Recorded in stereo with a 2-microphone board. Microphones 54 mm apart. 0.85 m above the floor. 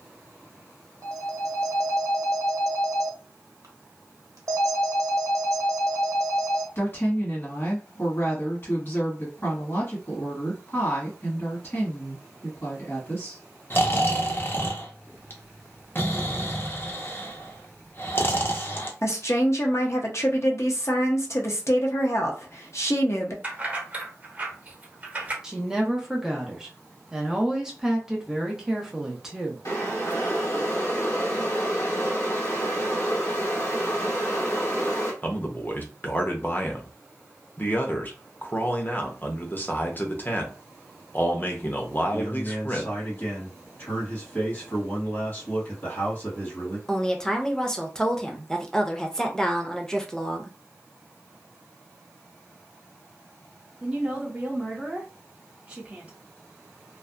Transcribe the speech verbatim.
D'Artagnan and I, or rather, to observe the chronological order, I am D'Artagnan, replied Athos. A stranger might have attributed these signs to the state of her health. She knew, but she never forgot it, and always packed it very carefully, too. Some of the boys darted by him, the others crawling out under the sides of the tent, all making a lively sprint. The young man sighed again, turned his face for one last look at the house of his religion. Only a timely rustle told him that the other had sat down on a drift log. Then you know the real murderer? She panted.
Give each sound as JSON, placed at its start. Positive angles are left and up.
{"t": 1.0, "sound": "a phone ringing", "side_deg": -70, "distance_m": 0.8}
{"t": 6.8, "sound": "a woman speaking", "side_deg": 40, "distance_m": 1.7}
{"t": 13.7, "sound": "snoring", "side_deg": 40, "distance_m": 0.5}
{"t": 19.0, "sound": "a woman speaking", "side_deg": 55, "distance_m": 0.6}
{"t": 23.4, "sound": "keys jangling", "side_deg": -25, "distance_m": 1.1}
{"t": 25.4, "sound": "a woman speaking", "side_deg": -10, "distance_m": 0.7}
{"t": 29.6, "sound": "boiling", "side_deg": 65, "distance_m": 1.1}
{"t": 35.2, "sound": "a man speaking", "side_deg": 35, "distance_m": 0.6}
{"t": 42.1, "sound": "a man speaking", "side_deg": 40, "distance_m": 1.6}
{"t": 46.9, "sound": "a woman speaking", "side_deg": 15, "distance_m": 0.5}
{"t": 53.8, "sound": "a woman speaking", "side_deg": -20, "distance_m": 1.4}